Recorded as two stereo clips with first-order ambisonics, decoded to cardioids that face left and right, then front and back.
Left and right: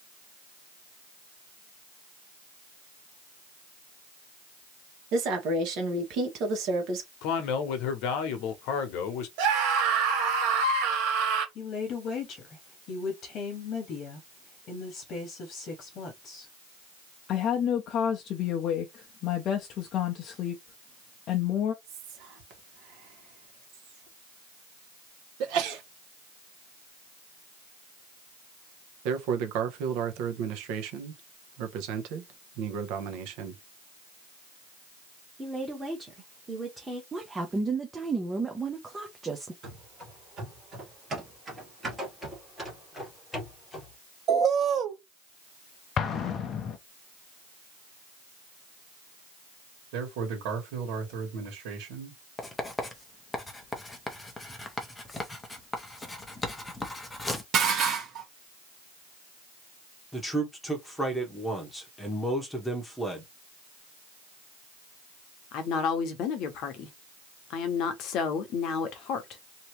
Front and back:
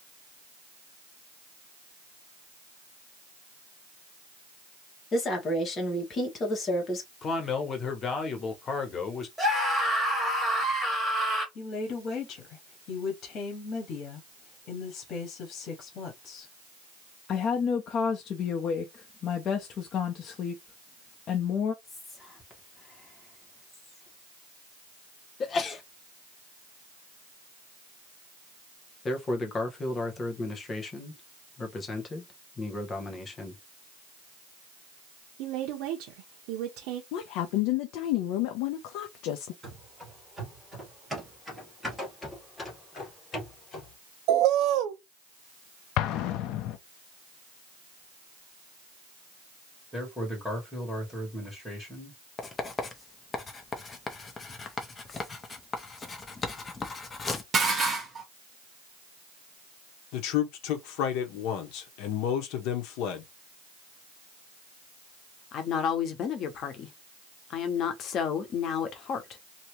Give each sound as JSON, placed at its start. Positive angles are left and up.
{"t": 5.1, "sound": "a woman speaking", "azimuth_deg": -60, "distance_m": 1.4}
{"t": 7.2, "sound": "a man speaking", "azimuth_deg": 65, "distance_m": 0.9}
{"t": 9.4, "sound": "a scream", "azimuth_deg": -85, "distance_m": 1.8}
{"t": 11.6, "sound": "a woman speaking", "azimuth_deg": 45, "distance_m": 1.1}
{"t": 17.3, "sound": "a woman speaking", "azimuth_deg": 45, "distance_m": 0.5}
{"t": 21.8, "sound": "whispering", "azimuth_deg": -70, "distance_m": 1.5}
{"t": 25.4, "sound": "a sneeze", "azimuth_deg": -65, "distance_m": 0.9}
{"t": 29.1, "sound": "a man speaking", "azimuth_deg": -70, "distance_m": 0.9}
{"t": 35.4, "sound": "a woman speaking", "azimuth_deg": -170, "distance_m": 0.8}
{"t": 37.1, "sound": "a woman speaking", "azimuth_deg": -15, "distance_m": 0.5}
{"t": 39.6, "sound": "running footsteps", "azimuth_deg": -110, "distance_m": 2.0}
{"t": 44.3, "sound": "a bird", "azimuth_deg": -150, "distance_m": 0.6}
{"t": 46.0, "sound": "an explosion", "azimuth_deg": 30, "distance_m": 0.5}
{"t": 49.9, "sound": "a man speaking", "azimuth_deg": -90, "distance_m": 1.6}
{"t": 52.4, "sound": "writing", "azimuth_deg": 25, "distance_m": 0.7}
{"t": 57.5, "sound": "dishes clattering", "azimuth_deg": -120, "distance_m": 1.0}
{"t": 60.1, "sound": "a man speaking", "azimuth_deg": 5, "distance_m": 1.0}
{"t": 65.5, "sound": "a woman speaking", "azimuth_deg": 50, "distance_m": 0.8}